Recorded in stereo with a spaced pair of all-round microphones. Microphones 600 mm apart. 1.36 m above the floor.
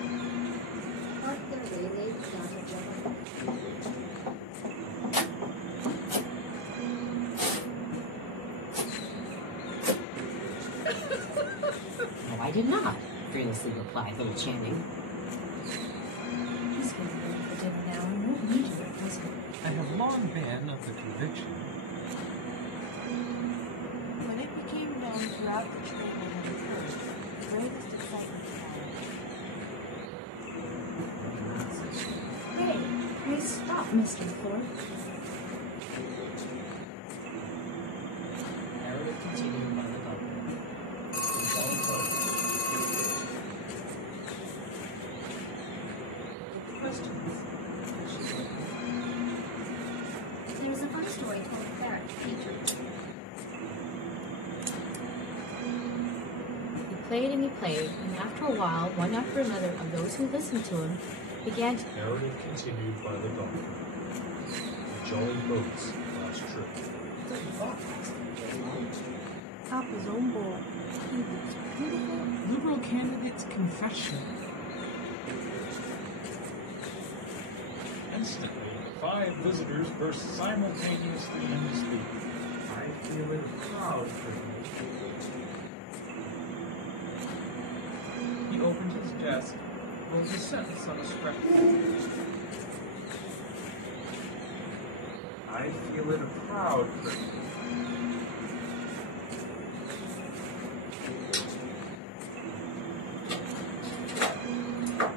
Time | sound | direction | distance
1.1 | a woman speaking | 25° left (ahead or behind) | 4 m
3.0 | running footsteps | 60° left (ahead or behind) | 3 m
5.1 | footsteps | 45° left (ahead or behind) | 1.9 m
10.8 | a giggle | 15° left (ahead or behind) | 0.8 m
12.2 | a woman speaking | 25° left (ahead or behind) | 1.8 m
16.8 | a woman speaking | 60° left (ahead or behind) | 2 m
19.6 | a man speaking | 70° right (ahead or behind) | 0.8 m
24.3 | a woman speaking | 40° left (ahead or behind) | 0.6 m
31.2 | a man speaking | 25° left (ahead or behind) | 1.7 m
32.6 | a woman speaking | 25° left (ahead or behind) | 1.7 m
38.8 | a man speaking | 30° left (ahead or behind) | 4 m
41.1 | a phone ringing | 75° left (ahead or behind) | 2.5 m
46.5 | a woman speaking | 80° left | 3 m
50.6 | a woman speaking | 25° left (ahead or behind) | 1.8 m
52.7 | a crack | 20° right (ahead or behind) | 0.6 m
56.9 | a woman speaking | centre (ahead or behind) | 1.5 m
61.9 | a man speaking | 35° left (ahead or behind) | 4 m
67.3 | a man speaking | 5° right (ahead or behind) | 2.5 m
69.7 | a woman speaking | 5° right (ahead or behind) | 0.8 m
72.4 | a woman speaking | 30° left (ahead or behind) | 0.7 m
78.1 | a man speaking | 75° left (ahead or behind) | 1.7 m
82.7 | a man speaking | 75° left (ahead or behind) | 5 m
88.5 | a woman speaking | 30° right (ahead or behind) | 1.7 m
91.4 | a shout | 75° left (ahead or behind) | 2.5 m
95.5 | a man speaking | 45° left (ahead or behind) | 2.5 m
101.3 | a squeak | 55° left (ahead or behind) | 4 m